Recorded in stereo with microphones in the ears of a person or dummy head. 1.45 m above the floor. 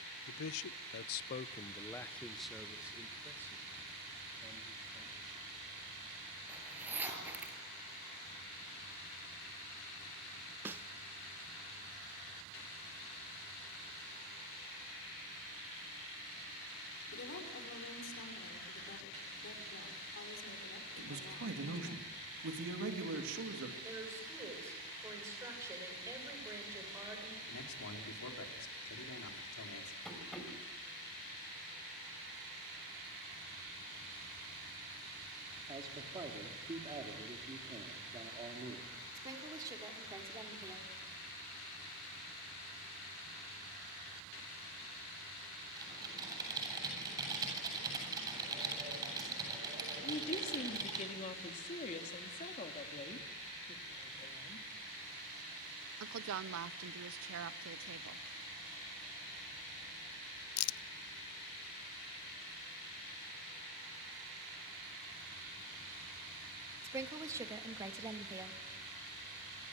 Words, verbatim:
The bishop had spoken the Latin service impressively and with passion. It was quite an ocean, with the irregular shores of... There are schools for instruction in every branch of art. Next morning before breakfast, Teddy ran off to tell Nancy. As for fighting, keep out of it if you can, down all moves. Sprinkle with sugar and grated lemon peel. You do seem to be getting awfully serious and settled of late. Uncle John laughed and drew his chair up to the table. Sprinkle with sugar and grated lemon peel.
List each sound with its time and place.
0.3 s a man speaking: 85° left, 0.9 m; by 5.6 s 25° right (ahead or behind), 3 m
6.5 s a zipper: 10° right (ahead or behind), 6.5 m
10.7 s a snare drum: 10° right (ahead or behind), 0.6 m
17.1 s a woman speaking: 55° left (ahead or behind), 5 m
21.0 s a man speaking: 65° right (ahead or behind), 2.5 m
23.8 s a woman speaking: 15° right (ahead or behind), 7 m
27.5 s a man speaking: 90° left, 3.5 m
30.1 s tapping: centre (ahead or behind), 6 m
35.7 s a man speaking: 30° right (ahead or behind), 3 m
39.1 s a woman speaking: 20° right (ahead or behind), 3.5 m
45.8 s typing on a keyboard: 25° right (ahead or behind), 8.5 m
50.0 s a woman speaking: 40° left (ahead or behind), 2.5 m
56.0 s a woman speaking: 80° right, 0.8 m
60.6 s a crack: 80° left, 0.5 m
66.8 s a woman speaking: 20° right (ahead or behind), 1.8 m